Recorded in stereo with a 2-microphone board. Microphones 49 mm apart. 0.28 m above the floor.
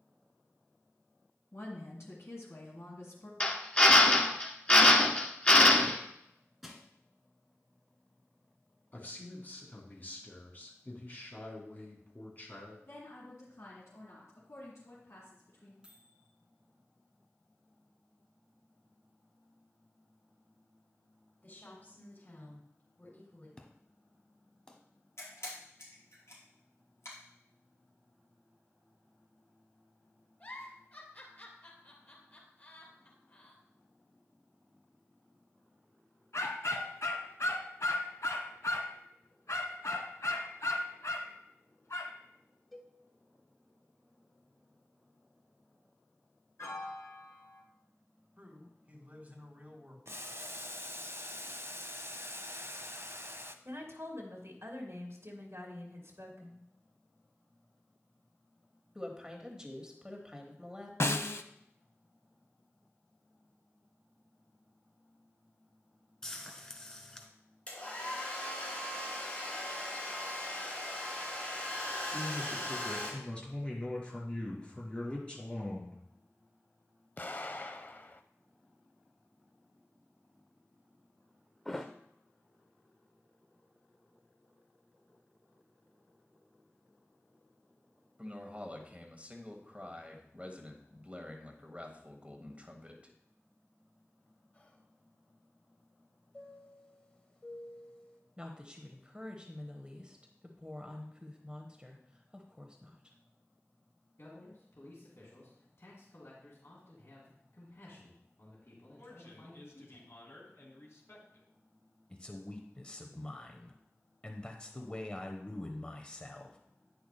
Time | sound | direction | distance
1.5 | a woman speaking | 65° left (ahead or behind) | 2.5 m
3.4 | a drill | 25° left (ahead or behind) | 1.2 m
6.6 | crushing | 5° right (ahead or behind) | 1.7 m
8.9 | a man speaking | 35° left (ahead or behind) | 2.5 m
12.9 | a woman speaking | 65° left (ahead or behind) | 3 m
15.8 | a microwave | 20° right (ahead or behind) | 1.9 m
21.4 | a woman speaking | 35° left (ahead or behind) | 3 m
23.6 | an explosion | 15° left (ahead or behind) | 1.1 m
25.2 | a camera shutter | 65° left (ahead or behind) | 4.5 m
30.4 | a giggle | 40° left (ahead or behind) | 2.5 m
36.3 | a dog barking | 75° left (ahead or behind) | 1.1 m
42.7 | a cowbell | 5° left (ahead or behind) | 1.5 m
46.6 | a piano | 75° left (ahead or behind) | 2.5 m
48.4 | a man speaking | 30° right (ahead or behind) | 2 m
50.0 | boiling | 60° right (ahead or behind) | 0.6 m
53.6 | a woman speaking | 65° right (ahead or behind) | 2.5 m
59.0 | a woman speaking | 15° right (ahead or behind) | 1.4 m
61.0 | a snare drum | 60° left (ahead or behind) | 0.5 m
66.2 | frying | 15° left (ahead or behind) | 1.7 m
67.7 | a hair dryer | 25° left (ahead or behind) | 3.5 m
72.1 | a man speaking | 25° left (ahead or behind) | 3.5 m
77.2 | an explosion | 35° left (ahead or behind) | 0.6 m
81.7 | a thud | 10° left (ahead or behind) | 1.3 m
88.2 | a man speaking | 30° right (ahead or behind) | 1.3 m
94.5 | whispering | 25° left (ahead or behind) | 1.3 m
96.3 | a chime | 20° left (ahead or behind) | 1.2 m
98.4 | a woman speaking | 20° right (ahead or behind) | 1.0 m
104.2 | a man speaking | 60° left (ahead or behind) | 2.5 m
109.0 | a man speaking | 60° left (ahead or behind) | 3.5 m
112.1 | a man speaking | 20° left (ahead or behind) | 0.9 m